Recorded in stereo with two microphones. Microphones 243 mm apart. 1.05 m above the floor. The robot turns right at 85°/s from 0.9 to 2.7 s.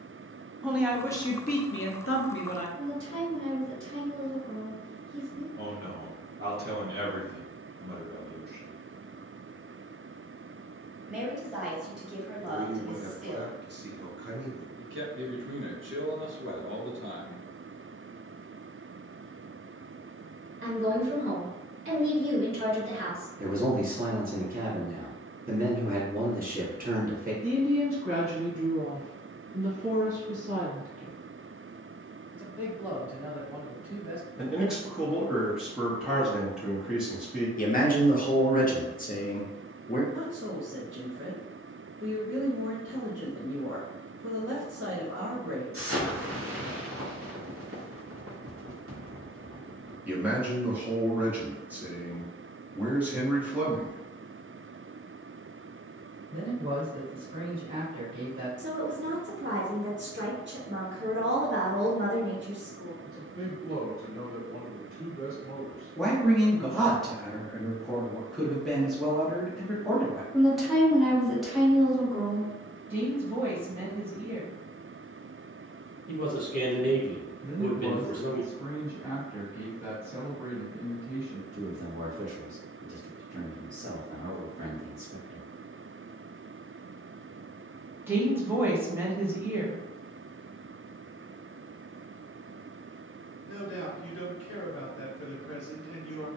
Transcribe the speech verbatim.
Only I wish you'd beat me and thump me when I... From the time when I was a tiny little girl, he's... Oh no, I'll tell him everything, muttered Alyosha. Mary decides to give her love to Missus Steele. He kept me between a chill and a sweat all the time. I'm going from home and leave you in charge of the house. There was only silence in the cabin now. The men who had won the ship turned to face... The Indians gradually drew off, and the forest was silent again. It's a big blow to know that one of the two best... An inexplicable urge spurred Tarzan to increasing speed. He imagined the whole regiment saying, "We're..." Not so, said Jimfred. We are really more intelligent than you are. For the left side of our brain... You imagine the whole regiment saying, "Where's Henry Fleming?" Then it was that the strange actor gave that... So it was not surprising that Striped Chipmunk heard all about Old Mother Nature's school. It's a big blow to know that one of the two best motors... Why bring in God to utter and record what could have been as well uttered and reported by? From the time when I was a tiny little girl. David's voice met his ear. He was a Scandinavian then who had been for some... The strange actor gave that celebrated invitation. Two of them were officials, the district attorney himself and our old friend the inspector. Dane's voice met his ear. No doubt you don't care about that for the present, and you are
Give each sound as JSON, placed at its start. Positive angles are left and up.
{"t": 0.6, "sound": "a woman speaking", "azimuth_deg": -5, "distance_m": 0.5}
{"t": 2.8, "sound": "a woman speaking", "side_deg": -55, "distance_m": 1.7}
{"t": 5.6, "sound": "a man speaking", "side_deg": -40, "distance_m": 1.1}
{"t": 11.1, "sound": "a woman speaking", "side_deg": -5, "distance_m": 1.2}
{"t": 12.5, "sound": "a man speaking", "side_deg": -45, "distance_m": 0.7}
{"t": 14.8, "sound": "a man speaking", "side_deg": -55, "distance_m": 0.8}
{"t": 20.6, "sound": "a woman speaking", "side_deg": -55, "distance_m": 1.6}
{"t": 23.4, "sound": "a man speaking", "side_deg": -35, "distance_m": 0.9}
{"t": 27.4, "sound": "a woman speaking", "side_deg": -65, "distance_m": 1.4}
{"t": 32.3, "sound": "a man speaking", "side_deg": -15, "distance_m": 0.6}
{"t": 34.4, "sound": "a man speaking", "side_deg": 0, "distance_m": 0.7}
{"t": 37.6, "sound": "a man speaking", "side_deg": 35, "distance_m": 0.6}
{"t": 40.1, "sound": "a woman speaking", "side_deg": -55, "distance_m": 0.8}
{"t": 45.7, "sound": "an explosion", "side_deg": -60, "distance_m": 0.9}
{"t": 50.0, "sound": "a man speaking", "side_deg": -5, "distance_m": 0.9}
{"t": 56.3, "sound": "a man speaking", "side_deg": -55, "distance_m": 1.5}
{"t": 58.6, "sound": "a woman speaking", "side_deg": -50, "distance_m": 1.0}
{"t": 63.0, "sound": "a man speaking", "side_deg": -55, "distance_m": 1.5}
{"t": 66.0, "sound": "a man speaking", "side_deg": 0, "distance_m": 0.8}
{"t": 70.3, "sound": "a woman speaking", "side_deg": 0, "distance_m": 1.0}
{"t": 72.9, "sound": "a woman speaking", "side_deg": -20, "distance_m": 0.6}
{"t": 76.1, "sound": "a man speaking", "side_deg": -50, "distance_m": 1.2}
{"t": 77.4, "sound": "a man speaking", "side_deg": -10, "distance_m": 1.2}
{"t": 81.5, "sound": "a man speaking", "side_deg": -35, "distance_m": 0.6}
{"t": 88.1, "sound": "a woman speaking", "side_deg": -10, "distance_m": 0.7}
{"t": 93.5, "sound": "a man speaking", "side_deg": 60, "distance_m": 0.7}